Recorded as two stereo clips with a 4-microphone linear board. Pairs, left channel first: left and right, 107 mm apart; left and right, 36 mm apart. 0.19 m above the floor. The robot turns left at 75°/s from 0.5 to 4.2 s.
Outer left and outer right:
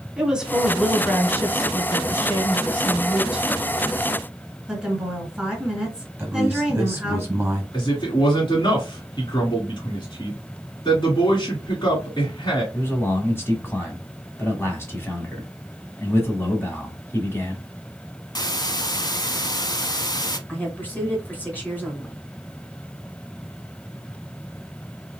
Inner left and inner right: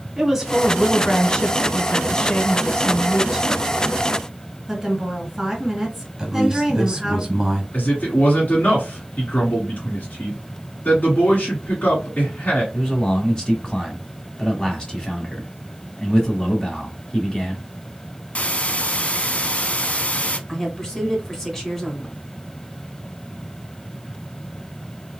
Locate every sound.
0.2 s a woman speaking: 5° right (ahead or behind), 1.0 m; by 3.5 s 10° right (ahead or behind), 1.0 m
4.7 s a woman speaking: 10° right (ahead or behind), 2 m
6.2 s a man speaking: 10° right (ahead or behind), 1.2 m
7.7 s a man speaking: 45° left (ahead or behind), 1.7 m
12.7 s a man speaking: 25° left (ahead or behind), 1.5 m
18.4 s a hiss: 40° left (ahead or behind), 0.6 m
20.5 s a woman speaking: 15° left (ahead or behind), 1.6 m